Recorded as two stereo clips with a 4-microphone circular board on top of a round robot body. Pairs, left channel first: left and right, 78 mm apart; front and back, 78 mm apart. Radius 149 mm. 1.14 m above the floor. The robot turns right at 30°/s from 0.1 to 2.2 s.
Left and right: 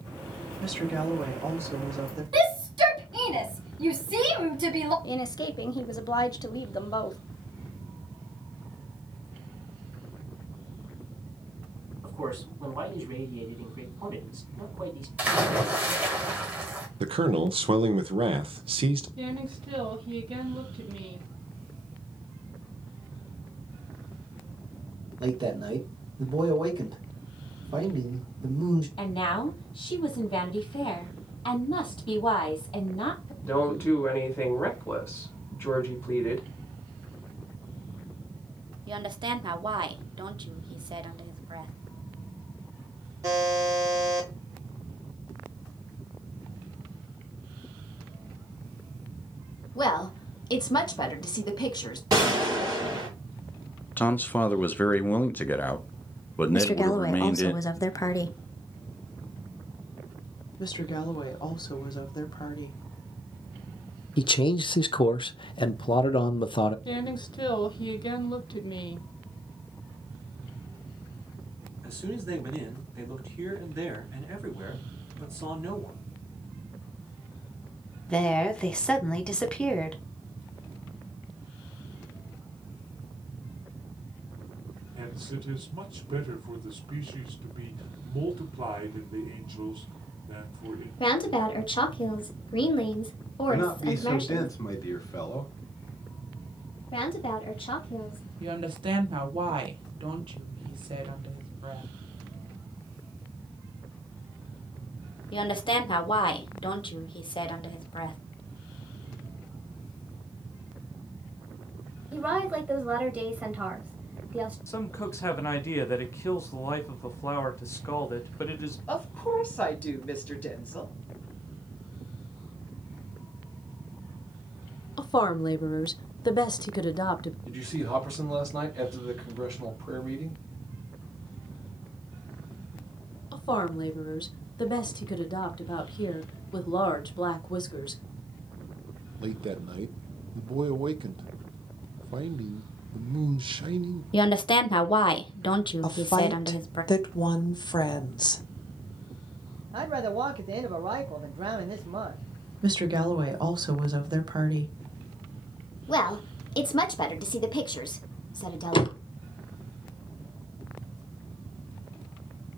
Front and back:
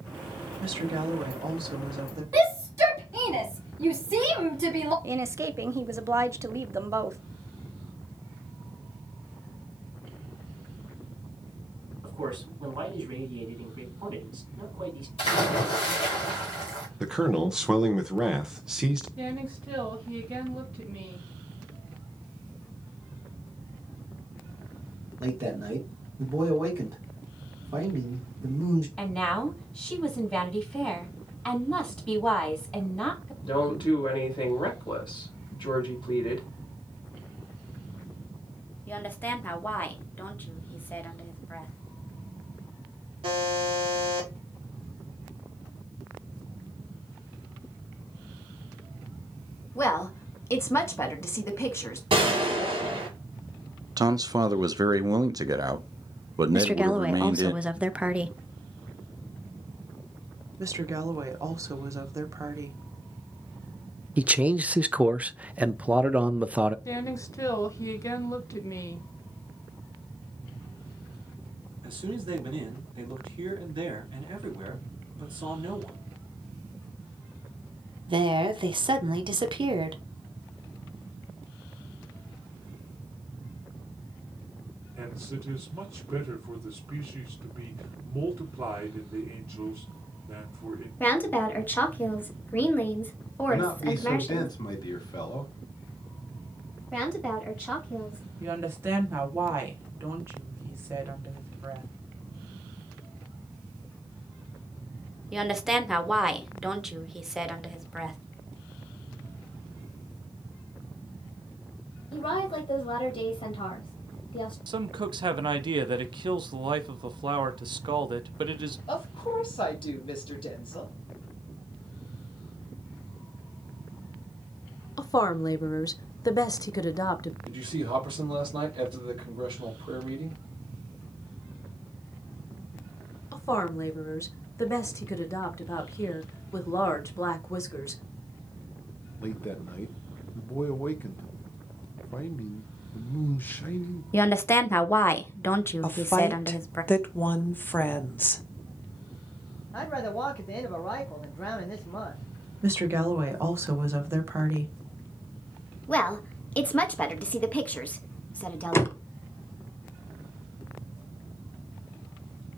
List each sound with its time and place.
0.6 s a woman speaking: straight behind, 1.8 m; by 2.2 s 135° right, 1.8 m
2.3 s a shout: 120° right, 2.5 m
5.0 s a woman speaking: 125° left, 0.8 m
12.0 s a man speaking: 145° right, 3 m
15.2 s a splash: 20° right, 1.3 m
17.0 s a man speaking: 95° right, 0.6 m
19.2 s a woman speaking: 100° right, 2.5 m
25.2 s a man speaking: 120° right, 2.5 m
29.0 s a woman speaking: 80° left, 2 m
33.4 s a woman speaking: 25° left, 2 m
38.9 s a woman speaking: 65° right, 1.0 m
43.2 s a buzzer: 150° right, 1.3 m
49.8 s a woman speaking: 60° left, 1.6 m
52.1 s a gunshot: 145° right, 1.8 m
54.0 s a man speaking: 150° left, 0.5 m
56.5 s a woman speaking: 110° left, 0.7 m
60.6 s a woman speaking: 125° left, 0.9 m
64.2 s a man speaking: 105° left, 0.5 m
66.8 s a woman speaking: 55° left, 0.9 m
71.8 s a man speaking: 150° right, 3 m
78.1 s a woman speaking: 170° left, 1.0 m
85.0 s a man speaking: 120° right, 2.5 m
91.0 s a woman speaking: 70° left, 1.6 m
93.5 s a man speaking: 40° left, 1.8 m
96.9 s a woman speaking: 90° left, 1.7 m
98.4 s a woman speaking: 115° right, 0.8 m
105.3 s a woman speaking: 95° left, 1.3 m
112.1 s a woman speaking: 15° right, 1.2 m
114.7 s a man speaking: 150° left, 0.6 m
118.9 s a woman speaking: 20° left, 1.9 m
125.0 s a woman speaking: 50° left, 0.5 m
127.5 s a man speaking: 150° right, 1.5 m
133.3 s a woman speaking: 55° left, 1.1 m
139.2 s a man speaking: 70° right, 0.6 m
144.1 s a woman speaking: 65° left, 0.7 m
145.8 s a woman speaking: 65° left, 0.9 m
149.7 s a man speaking: 70° right, 0.7 m
152.6 s a woman speaking: 120° right, 1.1 m
155.9 s a woman speaking: 75° left, 1.1 m
158.7 s a door slam: 65° left, 0.7 m